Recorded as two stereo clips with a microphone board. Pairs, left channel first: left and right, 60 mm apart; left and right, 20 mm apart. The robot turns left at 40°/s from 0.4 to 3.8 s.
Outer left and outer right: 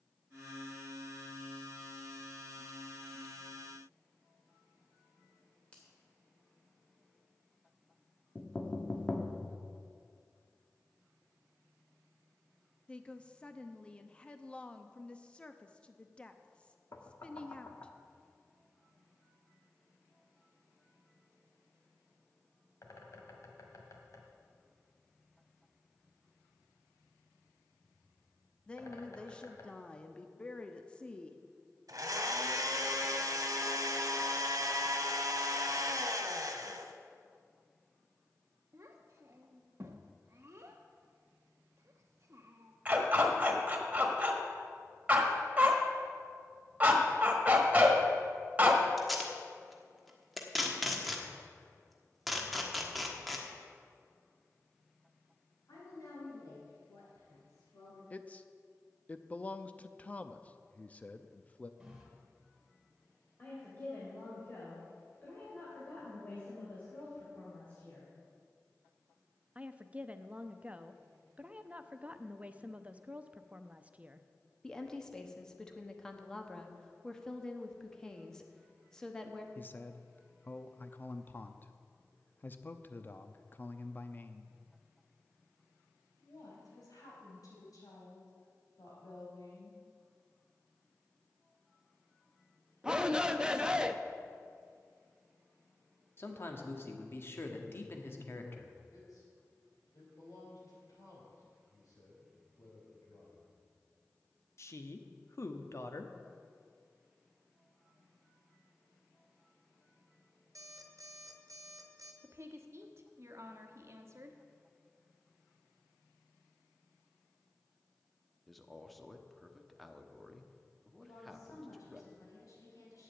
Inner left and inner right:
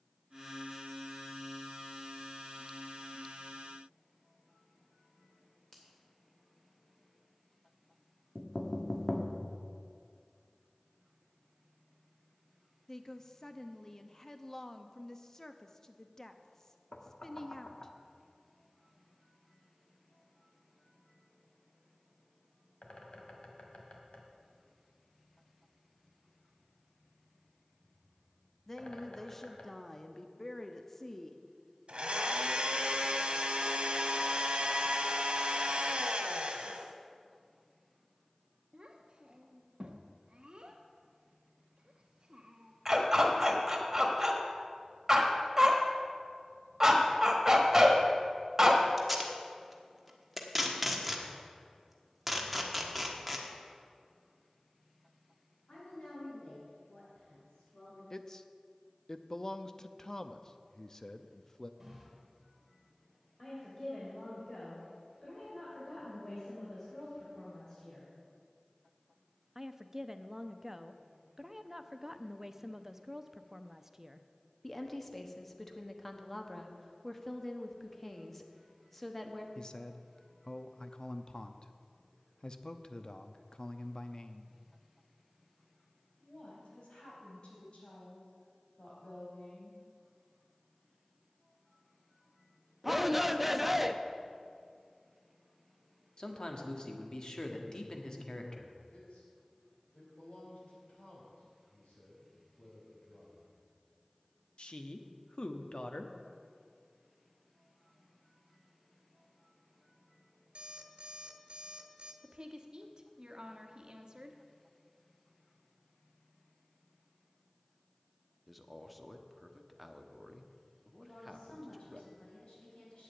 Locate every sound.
5.7 s a finger snap: 20° left (ahead or behind), 2.5 m
8.3 s knocking: 20° left (ahead or behind), 1.0 m
12.9 s a woman speaking: 20° left (ahead or behind), 0.6 m
16.9 s knocking: 55° left (ahead or behind), 1.3 m
22.8 s a bird: 60° left (ahead or behind), 1.6 m
28.7 s a woman speaking: 20° left (ahead or behind), 0.7 m
31.9 s a blender: 70° right (ahead or behind), 1.4 m
38.7 s a child speaking: 45° right (ahead or behind), 0.7 m
42.9 s a dog barking: 25° right (ahead or behind), 1.5 m
49.0 s tape being pulled: centre (ahead or behind), 1.3 m
55.7 s a woman speaking: 85° left, 5.5 m
58.1 s a man speaking: 25° left (ahead or behind), 0.5 m
61.8 s a running tap: 5° right (ahead or behind), 4 m
63.4 s a woman speaking: 30° left (ahead or behind), 3 m
69.5 s a woman speaking: 20° right (ahead or behind), 0.5 m
74.6 s a woman speaking: 10° left (ahead or behind), 1.1 m
79.5 s a man speaking: 35° left (ahead or behind), 0.6 m
86.2 s a woman speaking: 80° left, 4.5 m
92.8 s a shout: 15° right (ahead or behind), 0.6 m
96.2 s a man speaking: 40° left (ahead or behind), 1.3 m
98.9 s a man speaking: 80° left, 4 m
104.6 s a woman speaking: 50° left (ahead or behind), 0.9 m
110.5 s an alarm clock: 70° right (ahead or behind), 1.2 m
112.2 s a woman speaking: 50° right (ahead or behind), 1.1 m
118.5 s a man speaking: centre (ahead or behind), 0.9 m
121.0 s a woman speaking: 70° left (ahead or behind), 5 m